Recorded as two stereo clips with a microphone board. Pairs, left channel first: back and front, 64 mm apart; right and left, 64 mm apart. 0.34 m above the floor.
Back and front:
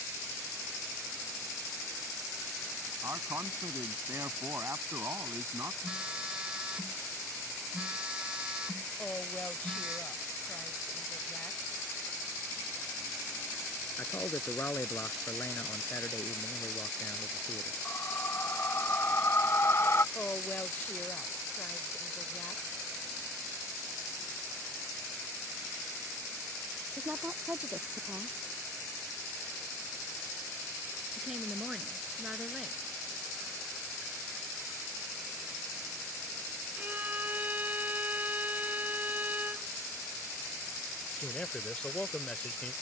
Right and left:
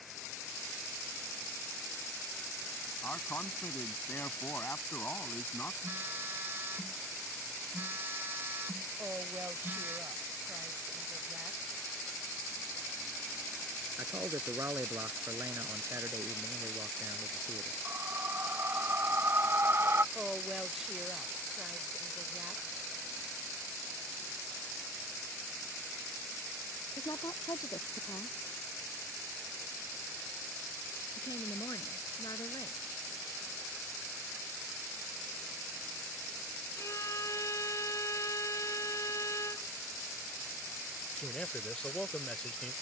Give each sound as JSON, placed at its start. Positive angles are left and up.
{"t": 3.0, "sound": "a man speaking", "azimuth_deg": -35}
{"t": 5.8, "sound": "a phone buzzing", "azimuth_deg": 65}
{"t": 9.0, "sound": "a woman speaking", "azimuth_deg": 125}
{"t": 14.0, "sound": "a man speaking", "azimuth_deg": 130}
{"t": 17.9, "sound": "a whoosh", "azimuth_deg": 135}
{"t": 20.1, "sound": "a woman speaking", "azimuth_deg": 160}
{"t": 27.0, "sound": "a woman speaking", "azimuth_deg": -65}
{"t": 31.2, "sound": "a woman speaking", "azimuth_deg": -85}
{"t": 36.8, "sound": "a violin", "azimuth_deg": -60}
{"t": 41.2, "sound": "a man speaking", "azimuth_deg": -135}